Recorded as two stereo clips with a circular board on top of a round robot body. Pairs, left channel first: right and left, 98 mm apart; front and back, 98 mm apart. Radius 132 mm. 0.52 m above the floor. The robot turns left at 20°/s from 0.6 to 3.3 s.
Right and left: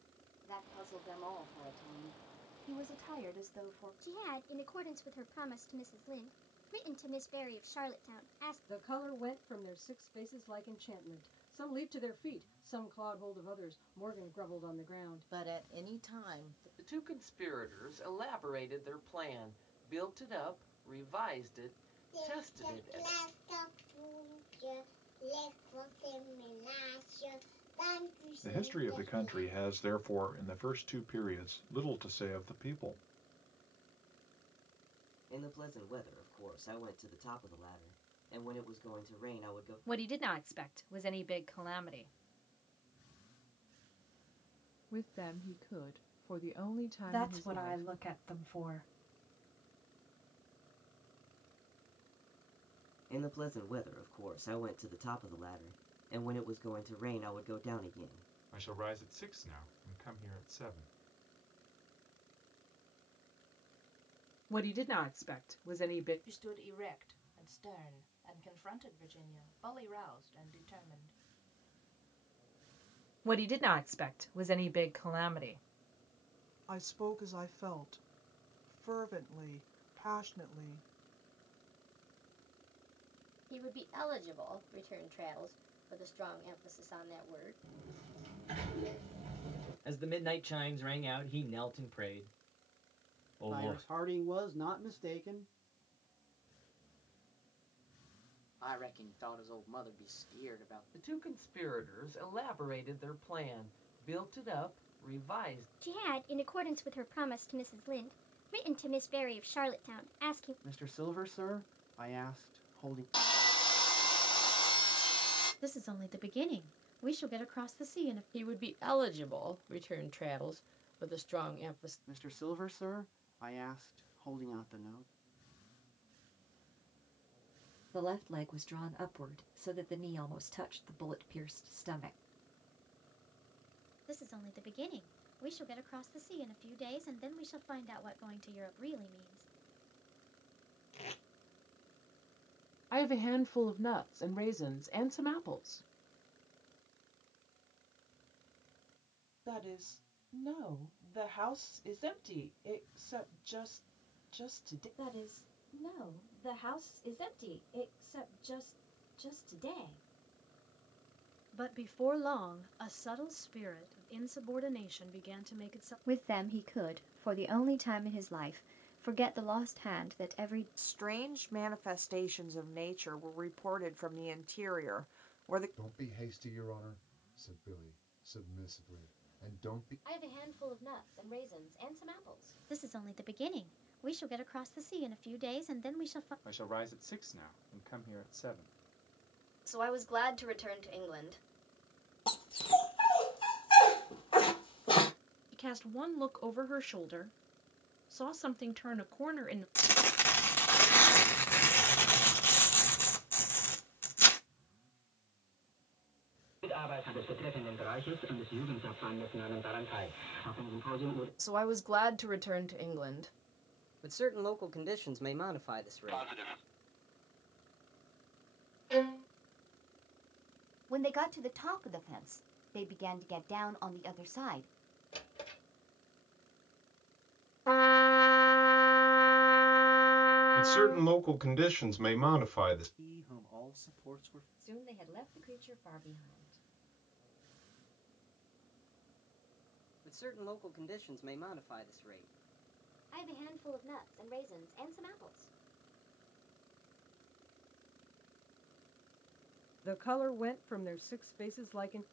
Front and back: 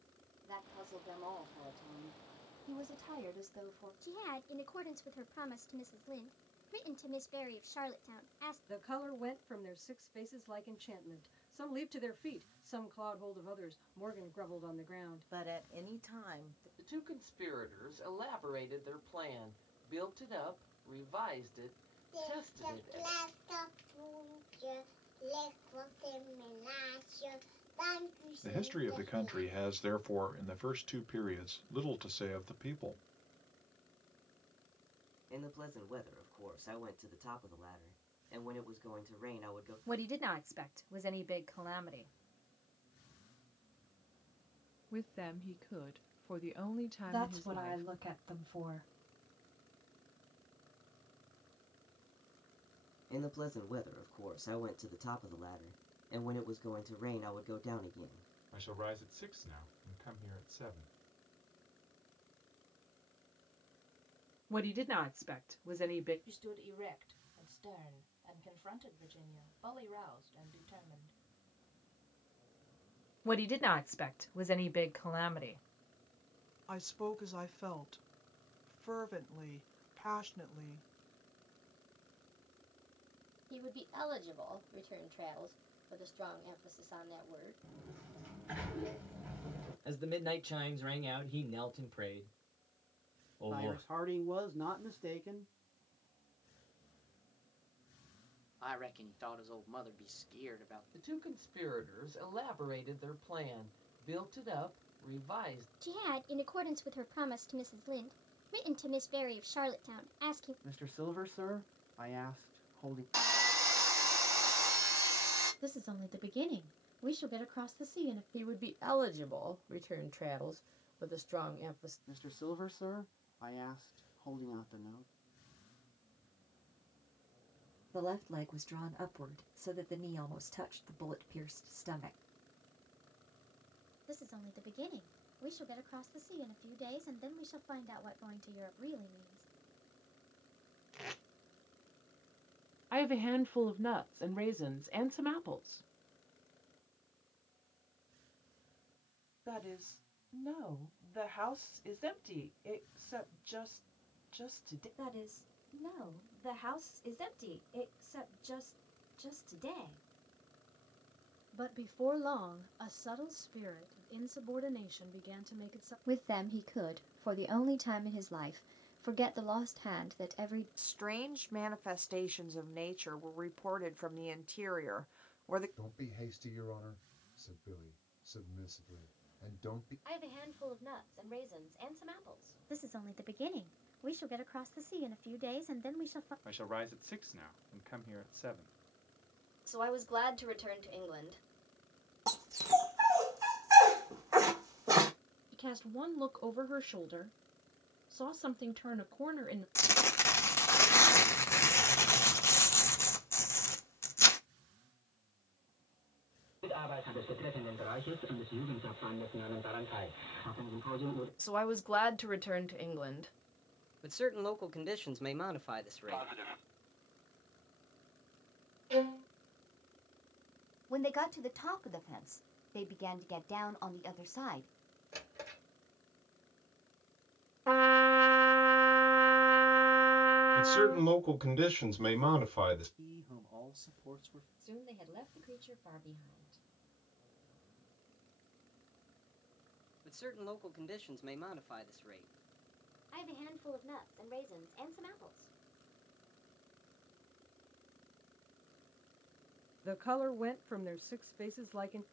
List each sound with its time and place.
0.4 s a woman speaking: 140° right, 1.6 m; by 2.2 s 175° right, 1.6 m
2.7 s a woman speaking: 165° left, 1.6 m; by 3.9 s 155° left, 1.6 m
4.0 s a woman speaking: 45° right, 0.8 m
8.7 s a woman speaking: 90° right, 1.6 m
15.3 s a woman speaking: 120° left, 0.9 m
16.8 s a woman speaking: 175° left, 1.8 m
22.1 s singing: 100° right, 1.0 m
28.4 s a man speaking: 110° right, 1.2 m
35.3 s a man speaking: 115° right, 2.0 m
39.9 s a woman speaking: 160° right, 0.8 m
44.9 s a woman speaking: 85° right, 0.7 m
47.1 s a woman speaking: 160° right, 1.7 m
53.1 s a man speaking: 30° right, 1.6 m
58.5 s a man speaking: 175° left, 1.9 m
64.5 s a woman speaking: 130° right, 1.2 m
66.3 s a woman speaking: straight behind, 1.9 m
73.2 s a woman speaking: 45° left, 0.8 m
76.7 s a woman speaking: 95° left, 1.0 m
83.5 s a woman speaking: 150° left, 1.4 m
87.6 s a sliding door: 105° left, 0.6 m
89.8 s a man speaking: 160° right, 1.7 m
93.5 s a man speaking: 125° left, 0.9 m
98.6 s a man speaking: 90° right, 1.3 m
100.9 s a woman speaking: 160° right, 1.6 m
105.8 s a woman speaking: 155° right, 0.8 m
110.6 s a man speaking: 155° right, 1.2 m
113.1 s sawing: 120° right, 1.0 m
115.6 s a woman speaking: straight behind, 1.1 m
118.3 s a woman speaking: straight behind, 1.0 m
122.1 s a man speaking: 5° right, 1.0 m
127.9 s a woman speaking: 160° left, 1.3 m
134.1 s a woman speaking: straight behind, 1.1 m
140.9 s tape being pulled: 95° right, 0.5 m
142.9 s a woman speaking: 120° right, 0.9 m
149.5 s a woman speaking: 110° left, 1.4 m
155.0 s a woman speaking: 110° right, 1.8 m
161.5 s a woman speaking: 175° left, 1.0 m
166.1 s a woman speaking: 150° left, 0.8 m
170.8 s a woman speaking: 125° left, 0.6 m
175.8 s a man speaking: 50° right, 1.1 m
180.1 s a woman speaking: 115° right, 1.8 m
182.7 s a woman speaking: 170° left, 0.6 m
186.4 s a man speaking: 115° right, 1.0 m
189.7 s a woman speaking: 175° left, 1.9 m
192.3 s a dog barking: 125° right, 0.7 m
195.5 s a woman speaking: straight behind, 1.1 m
199.8 s tearing paper: 40° right, 0.7 m
206.6 s a man speaking: 170° left, 2.0 m
211.4 s a woman speaking: 65° left, 0.8 m
214.0 s a man speaking: 100° left, 0.8 m
216.1 s a man speaking: straight behind, 0.7 m
218.9 s a violin: straight behind, 0.7 m
220.9 s a woman speaking: 40° left, 0.8 m
225.1 s a drawer: 120° right, 1.4 m
227.7 s a trumpet: 130° right, 1.3 m
230.6 s a man speaking: 175° left, 1.8 m
233.0 s a man speaking: 155° left, 1.1 m
234.6 s a woman speaking: 160° right, 1.6 m
240.1 s a man speaking: 85° right, 1.2 m
243.1 s a woman speaking: 55° right, 1.3 m
249.8 s a woman speaking: 135° right, 0.7 m